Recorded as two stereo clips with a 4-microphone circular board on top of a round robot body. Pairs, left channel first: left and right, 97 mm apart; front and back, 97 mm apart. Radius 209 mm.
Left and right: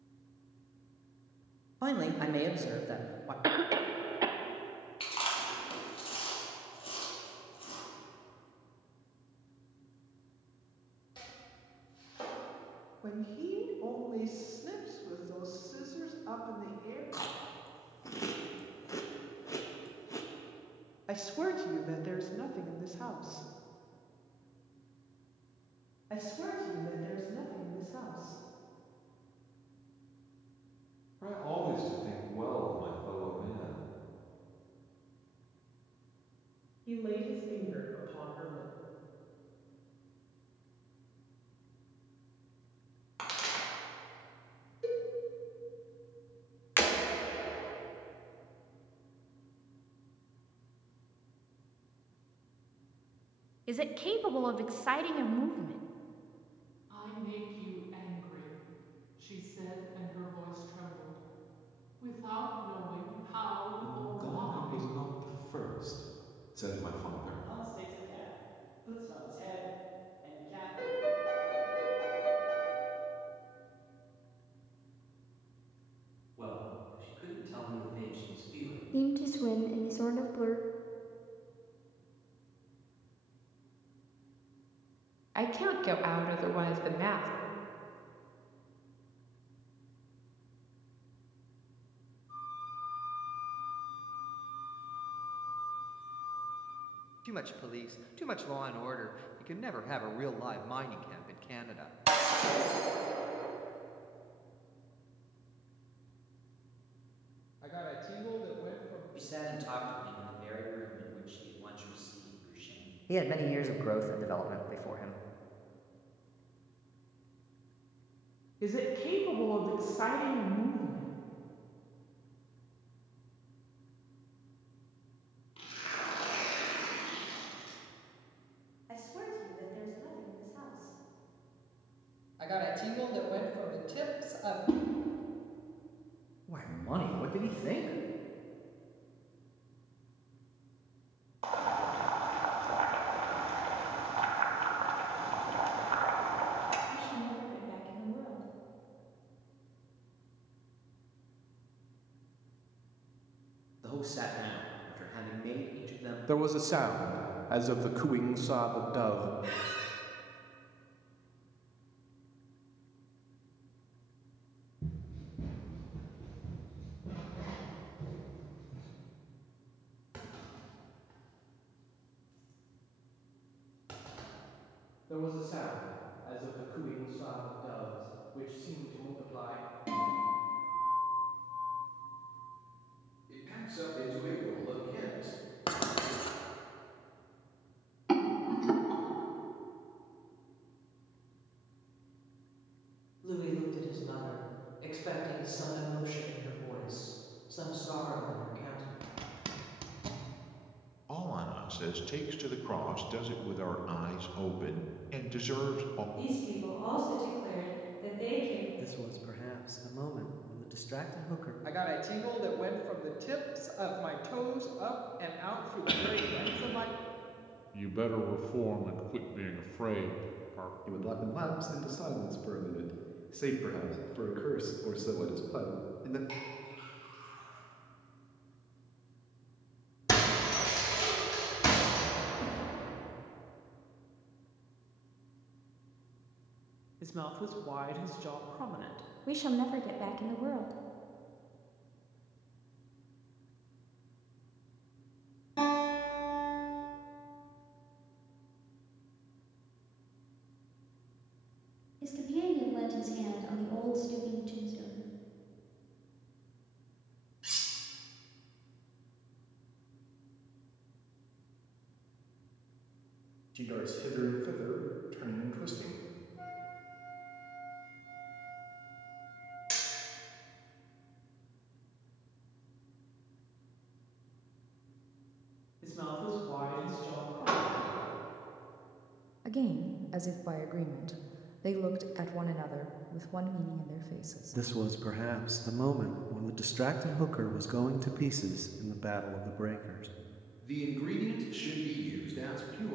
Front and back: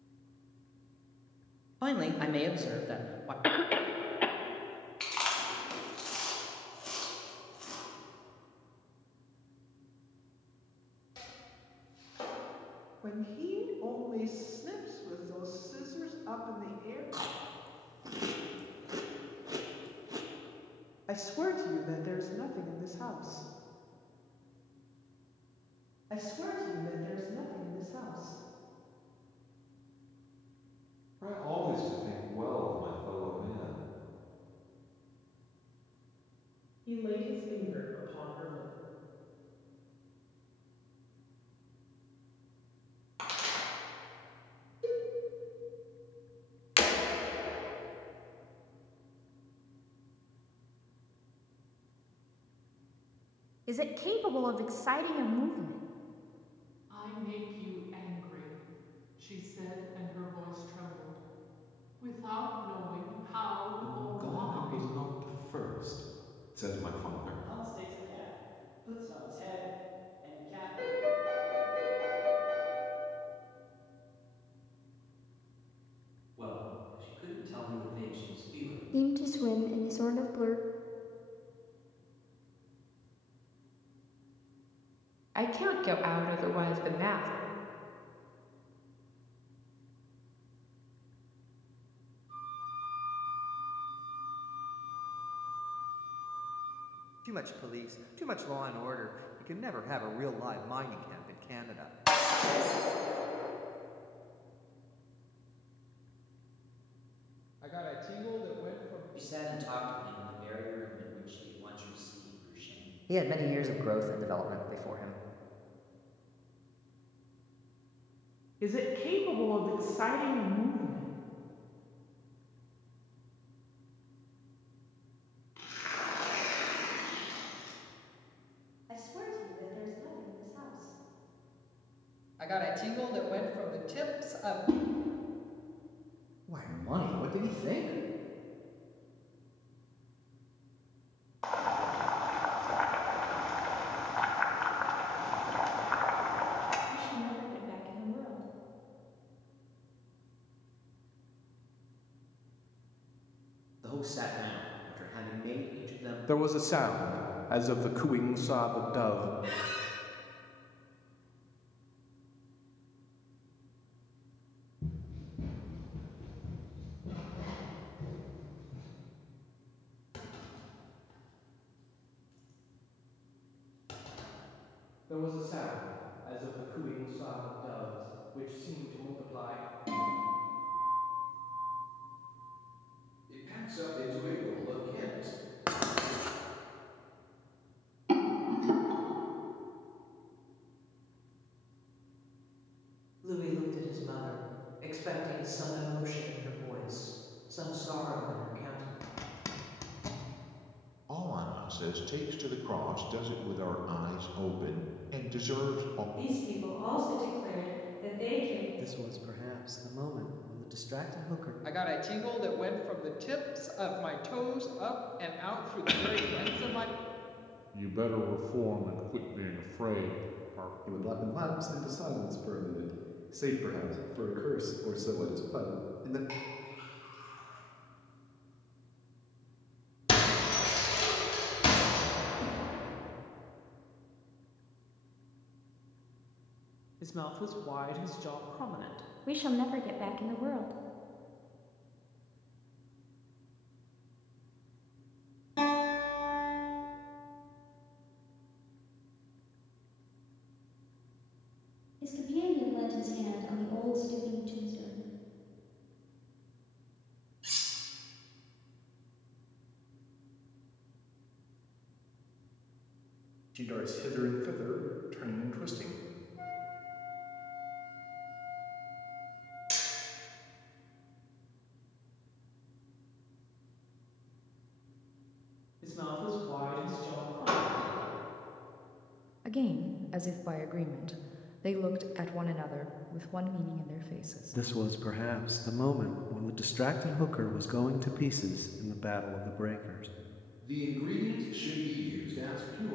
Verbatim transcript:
Finally, I may observe that while When he only snips with those scissors up in the air. I swear to you that there's nothing in this house. I swear to you that there's nothing in this house. Try always to think well of my fellow man. He laid his finger upon her lip. Is it capable of exciting a movement? I make you angry, she said, and her voice trembled, without knowing how I'm or glad why. I was not the first, said my father. Hans takes the cat, puts it on his head, and the cat... Well, she couldn't tell him the pain she was feeling. Seemed to swim in a sort of blur. I can't go out otherwise than masked. Too much police, too much law and order. You can never have a real live mining camp in Canada. I got a tingle that went from... She sat and talked with him in the very room in which she had once received Rushin. He had many years of growth and development before him. Is it capable of exciting a movement? I swear to you that there's nothing in this house. I got a tingle that went from the tips of... Why, money, what did he think? We shall never get back in the world. The host sat down, after having made each of them... There was a sound, as of the cooing sob of dove. There was a sound, as of the cooing sob of doves, which seemed to multiply. It packs up into a roll of pins. Louis looked at his mother, expecting some emotion in her voice, some sorrow in her countenance. All us as takes to the cross does it with our eyes open and deserves all. These people also declared that they came. This was perhaps the moment when the distracted hooker... I got a tingle that went from the tips of my toes up and out through the very ends of my... You better reform and quit being afraid. He would lock them lapse into silence for a minute, save perhaps for a curse or so at his pleasure, and then... His mouth was wide, his jaw prominent. We shall never get back in the world. His companion leant his hand on the old stooping tombstone. She darts hither and thither, turning and twisting. His mouth was wide, his jaw prominent. Again, as if by agreement, they looked at one another with one meaning in their faces. This was perhaps the moment when the distracted hooker was going to pieces in the battle of the breakers. The ingredient should be used as pure.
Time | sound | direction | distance
1.8 | a man speaking | 105° right | 0.8 m
3.4 | a cough | 65° right | 0.7 m
5.0 | chewing | 85° left | 1.1 m
11.2 | chopping | 50° left | 1.6 m
13.0 | a woman speaking | 130° right | 1.3 m
17.1 | chewing | 135° left | 0.8 m
21.1 | a woman speaking | 15° right | 1.0 m
26.1 | a woman speaking | 160° right | 1.4 m
31.2 | a man speaking | 155° left | 1.4 m
36.9 | a woman speaking | 10° left | 1.6 m
43.2 | a pop | straight behind | 1.6 m
44.8 | a cowbell | straight behind | 2.5 m
46.8 | breaking glass | 20° left | 1.4 m
53.7 | a woman speaking | 160° right | 0.5 m
56.9 | a woman speaking | 135° right | 1.3 m
63.8 | a man speaking | 60° left | 1.5 m
67.4 | a man speaking | 155° right | 1.8 m
70.8 | a piano | 170° left | 1.5 m
76.4 | a man speaking | 155° right | 2.5 m
78.9 | a woman speaking | 40° left | 0.6 m
85.3 | a woman speaking | 135° right | 0.8 m
92.3 | a flute | 150° left | 1.4 m
97.2 | a woman speaking | 150° left | 0.6 m
102.1 | breaking glass | 95° right | 1.0 m
107.6 | a woman speaking | 45° left | 0.7 m
109.2 | a man speaking | 170° right | 1.8 m
113.1 | a man speaking | 140° left | 0.7 m
118.6 | a woman speaking | 60° left | 0.8 m
125.6 | tearing paper | 65° left | 0.8 m
128.9 | a woman speaking | 150° right | 1.7 m
132.4 | a woman speaking | 100° right | 1.2 m
134.7 | a whoosh | 135° left | 0.6 m
136.5 | a man speaking | 155° left | 0.8 m
141.4 | boiling | 90° right | 0.7 m
146.9 | a woman speaking | 100° left | 2 m
153.8 | a man speaking | 135° right | 0.8 m
156.3 | a man speaking | 50° right | 0.7 m
159.4 | a squeak | 150° right | 1.6 m
164.8 | running footsteps | straight ahead | 0.6 m
170.1 | a clunk | 15° right | 0.8 m
175.1 | a man speaking | 50° left | 1.2 m
179.9 | a guitar | 165° right | 1.9 m
183.3 | a man speaking | 170° right | 2.5 m
185.7 | writing | 105° left | 0.7 m
188.1 | a rattle | straight behind | 0.6 m
193.2 | a woman speaking | 120° left | 1.9 m
199.0 | a zipper | 60° right | 0.5 m
201.1 | a man speaking | 165° left | 0.8 m
206.2 | a woman speaking | 70° left | 2.5 m
208.8 | a man speaking | 145° left | 0.8 m
211.6 | a woman speaking | 75° right | 0.9 m
215.9 | a cough | 85° left | 1.2 m
217.7 | a man speaking | 165° left | 0.6 m
220.9 | a man speaking | 160° left | 1.1 m
226.3 | a clink | 115° left | 2 m
230.1 | breaking glass | 35° left | 1.8 m
232.4 | a whoosh | 10° left | 2 m
237.0 | a woman speaking | 35° right | 0.6 m
239.3 | a woman speaking | 115° right | 0.8 m
245.6 | a guitar | 45° left | 2 m
252.0 | a woman speaking | 5° right | 1.3 m
257.4 | cutlery clinking | 170° right | 1.1 m
263.6 | a man speaking | 105° right | 1.2 m
266.4 | a flute | 40° left | 2.5 m
269.7 | hammering | 170° left | 0.7 m
275.8 | a woman speaking | 35° left | 1.6 m
277.5 | a door slam | 165° right | 1.7 m
279.4 | a woman speaking | 105° right | 0.6 m
284.5 | a man speaking | 55° right | 0.6 m
290.6 | a man speaking | straight behind | 1.2 m